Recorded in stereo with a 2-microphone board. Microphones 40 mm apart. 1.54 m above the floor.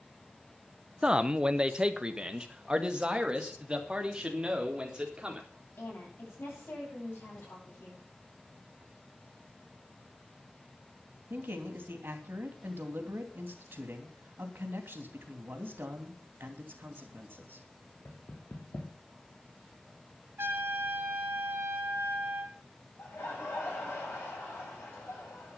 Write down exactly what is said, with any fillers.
Some, when they take revenge, are desirous the party should know whence it cometh. Anna, it's necessary for me to have a talk with you. Thinking is the accurate and deliberate instituting of connections between what is done and its consequences.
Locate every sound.
1.0 s a man speaking: 20° right (ahead or behind), 0.9 m
5.8 s a woman speaking: 80° left, 9.5 m
11.3 s a man speaking: 65° right (ahead or behind), 3 m
18.1 s knocking: 70° left (ahead or behind), 3 m
20.4 s a trumpet: 80° right, 3 m
23.0 s laughter: 75° left (ahead or behind), 9.5 m